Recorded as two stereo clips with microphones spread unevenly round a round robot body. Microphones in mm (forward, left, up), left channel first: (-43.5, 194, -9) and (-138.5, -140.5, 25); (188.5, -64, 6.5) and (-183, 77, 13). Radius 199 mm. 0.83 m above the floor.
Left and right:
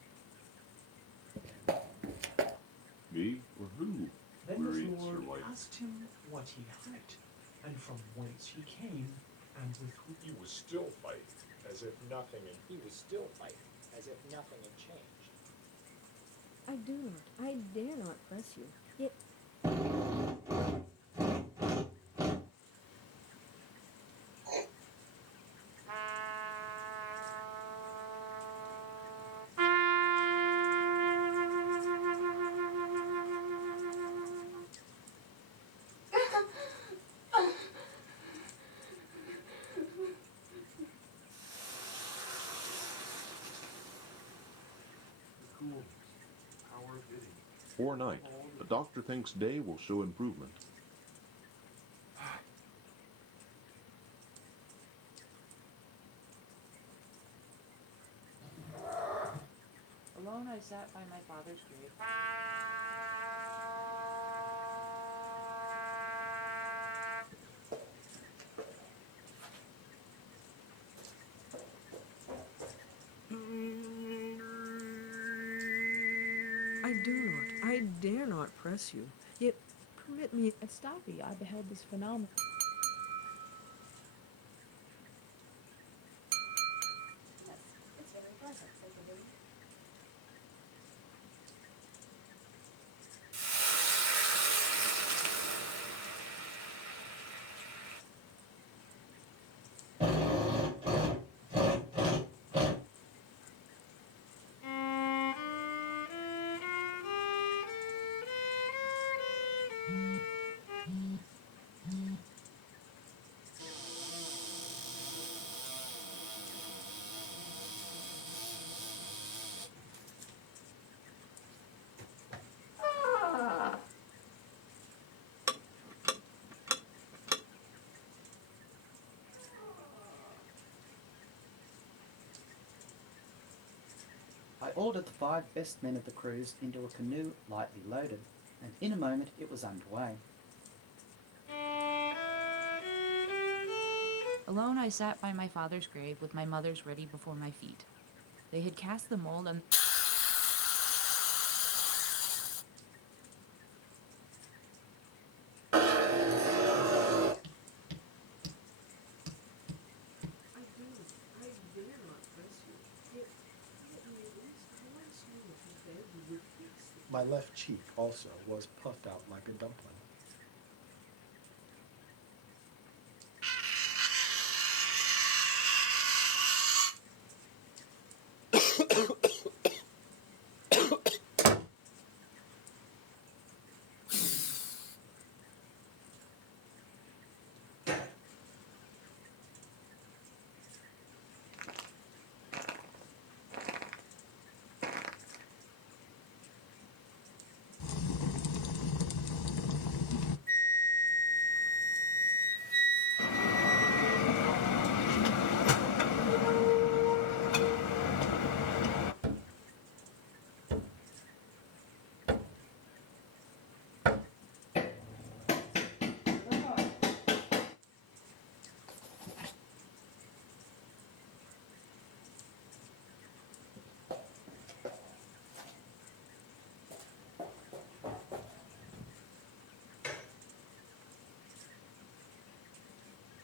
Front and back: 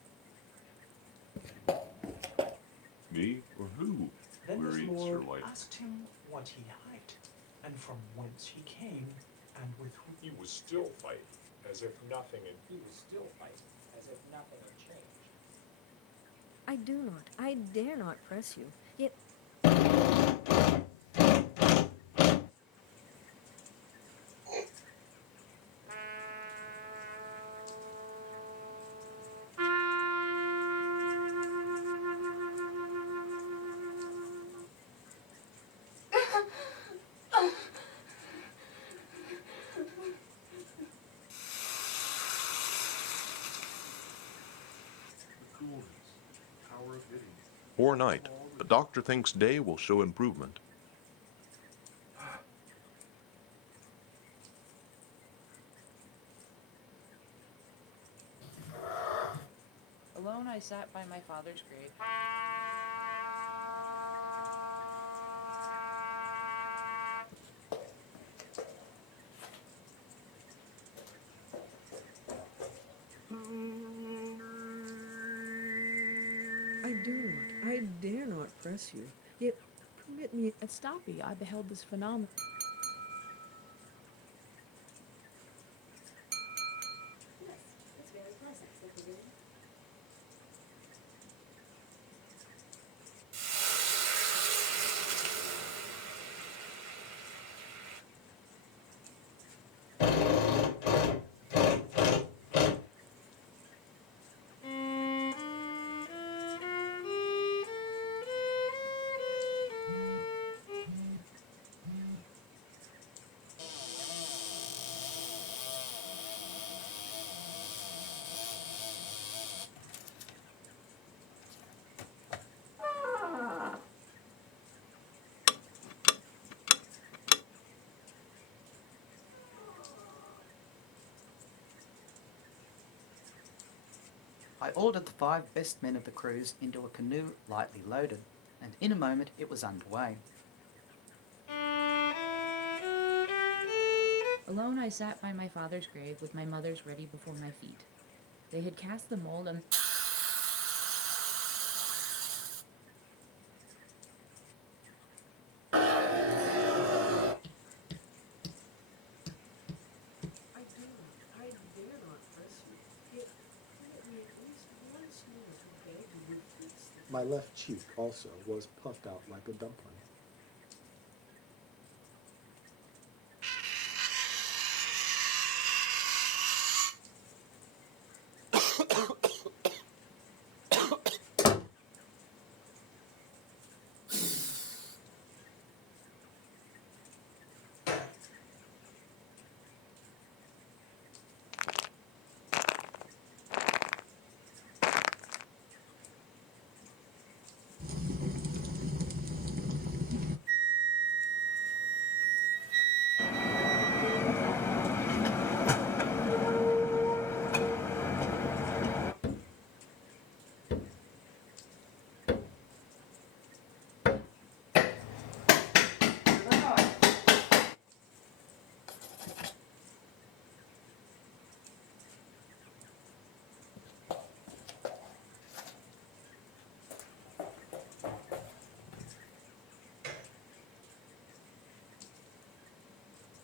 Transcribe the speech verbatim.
Me or who? Then the Lord asked him what he had, and from whence he came, and with whom he was still fighting, as if nothing had he was still fighting, as if nothing had changed. I do not, I dare not press you. Yet Poor night. The doctor thinks day will show improvement. Alone I sat by my father's grave. I dare not press you, yet permit me. At Stapi, I beheld this phenomenon. Yes, it's very pleasant, said the lady. I ordered the five best men of the cruise into a canoe lightly loaded, and in a moment it was underway. Alone I sat by my father's grave with my mother's ready before my feet. They had cast the mold and... My left cheek also was puffed out like a dumpling.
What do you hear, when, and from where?
1.4 s footsteps: 55° right, 0.9 m; by 2.6 s 135° right, 1.1 m
3.1 s a man speaking: 5° right, 1.3 m
4.4 s a woman speaking: 10° right, 4 m
10.2 s a man speaking: 15° right, 3.5 m
12.7 s a man speaking: 165° right, 2.5 m
16.7 s a woman speaking: 5° left, 0.7 m
19.6 s a drill: 25° right, 0.6 m
24.4 s writing: 140° right, 4 m
25.9 s a trumpet: 130° right, 1.2 m
29.6 s a trumpet: 145° right, 0.6 m
36.1 s a gasp: 20° right, 6 m
41.3 s frying: 25° right, 2 m
45.4 s a man speaking: 30° left, 2.5 m
47.8 s a man speaking: 25° right, 0.6 m
52.1 s a gasp: 115° right, 1.1 m
58.4 s a cat meowing: 20° right, 1.7 m
60.1 s a woman speaking: 20° right, 1.6 m
62.0 s a trumpet: 65° right, 5 m
67.3 s footsteps: 35° right, 1.0 m; by 73.2 s 60° right, 7 m
73.3 s singing: 85° left, 0.9 m
76.8 s a woman speaking: 95° left, 0.7 m
80.6 s a woman speaking: 25° left, 0.7 m
82.4 s a clink: 135° right, 0.7 m
87.4 s a woman speaking: 75° right, 3.5 m
93.3 s frying: 150° right, 1.7 m
100.0 s a drill: 30° right, 3 m
104.6 s a violin: 55° left, 0.9 m
109.9 s a phone buzzing: 150° left, 2 m
113.6 s a cupboard door: 50° right, 5.5 m
119.8 s a drawer: 40° right, 1.3 m
122.8 s a squeak: 75° left, 0.6 m
125.5 s ticking: 20° right, 0.7 m
129.3 s a squeak: 60° right, 6 m
134.6 s a man speaking: 30° right, 1.4 m
141.5 s a violin: 10° left, 1.9 m
144.5 s a woman speaking: 140° right, 0.8 m
149.7 s a hiss: 110° left, 0.8 m
155.7 s a zipper: 145° right, 2 m
157.4 s tapping: 100° right, 3 m
160.5 s a woman speaking: 50° right, 7.5 m
167.1 s a man speaking: 120° right, 1.6 m
173.4 s cutlery clinking: 160° right, 0.9 m
178.5 s a cough: 135° left, 0.6 m
181.4 s a door slam: 100° right, 2.5 m
184.1 s laughter: 80° left, 1.1 m
187.9 s a gunshot: 40° right, 6.5 m
191.5 s a crack: 35° right, 0.5 m
197.8 s a crack: 95° left, 1.2 m
200.5 s a flute: 170° right, 2.5 m
203.2 s a bell: 60° left, 0.8 m
209.2 s a thud: 90° right, 1.6 m
214.8 s hammering: 5° left, 0.6 m
218.9 s writing: 15° right, 2.5 m
223.8 s footsteps: 60° right, 1.1 m; by 229.4 s 25° right, 4 m
230.0 s a gunshot: 160° left, 2.5 m